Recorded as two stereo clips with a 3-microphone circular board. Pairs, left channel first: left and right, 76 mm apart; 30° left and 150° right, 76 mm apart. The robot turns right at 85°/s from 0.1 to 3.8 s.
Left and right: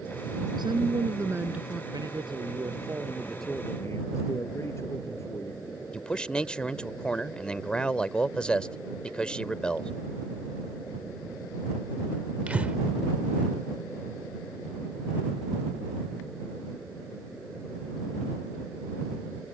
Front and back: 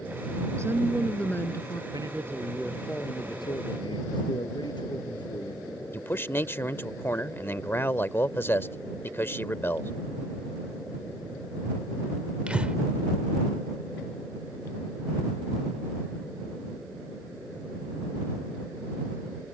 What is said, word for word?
Someone of the men to talk individually, you are falling with the two of them, as they are ready to open for you. You push nature into a corner and then growl like all possessed because she rebels.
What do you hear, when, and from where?
0.6 s a woman speaking: 100° right; by 1.8 s 5° left
1.9 s a man speaking: 125° right; by 5.7 s 40° left
5.9 s a man speaking: 25° left
12.5 s breathing: 115° right